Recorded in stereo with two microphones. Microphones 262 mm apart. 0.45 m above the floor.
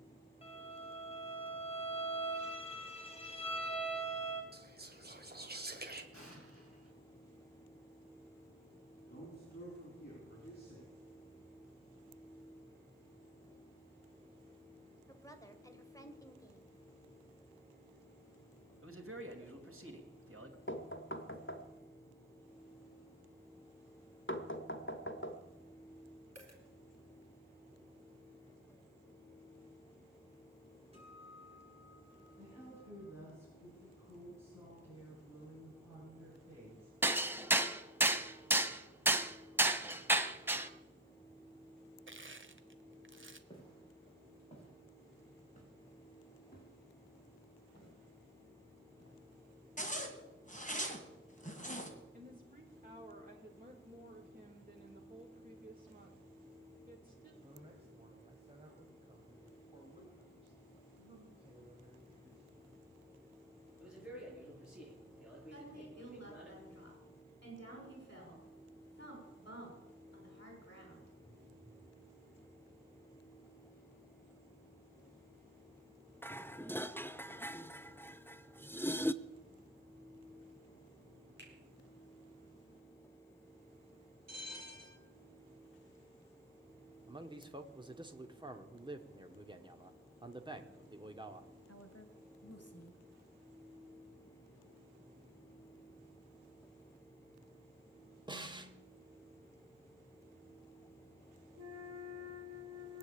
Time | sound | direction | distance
0.4 | a violin | 25° left (ahead or behind) | 2 m
4.5 | whispering | 35° right (ahead or behind) | 2.0 m
6.1 | an explosion | 60° right (ahead or behind) | 4.5 m
9.1 | a man speaking | 40° left (ahead or behind) | 4.5 m
15.1 | a woman speaking | 10° left (ahead or behind) | 1.8 m
18.8 | a man speaking | 55° right (ahead or behind) | 3 m
20.7 | knocking | 45° left (ahead or behind) | 1.1 m
26.4 | a dropped coin | 85° right | 3.5 m
30.9 | a guitar | 20° right (ahead or behind) | 6 m
32.4 | a woman speaking | 10° right (ahead or behind) | 6.5 m
37.0 | hammering | 10° right (ahead or behind) | 1.0 m
42.1 | crushing | 50° right (ahead or behind) | 1.1 m
43.5 | footsteps | 20° left (ahead or behind) | 7 m
49.8 | a zipper | 30° left (ahead or behind) | 2 m
52.1 | a woman speaking | 35° right (ahead or behind) | 1.6 m
57.4 | a man speaking | 20° right (ahead or behind) | 3 m
63.8 | a man speaking | 5° right (ahead or behind) | 8.5 m
65.5 | a woman speaking | 45° left (ahead or behind) | 5.5 m
71.2 | a phone buzzing | 35° left (ahead or behind) | 7.5 m
76.2 | dishes clattering | 10° left (ahead or behind) | 0.5 m
81.4 | a finger snap | 40° right (ahead or behind) | 5 m
84.3 | a bell | 75° right (ahead or behind) | 3.5 m
87.1 | a man speaking | 15° right (ahead or behind) | 1.2 m
91.7 | a woman speaking | 65° left (ahead or behind) | 2 m
98.3 | a snare drum | 15° right (ahead or behind) | 1.2 m
101.6 | a flute | 75° right (ahead or behind) | 1.3 m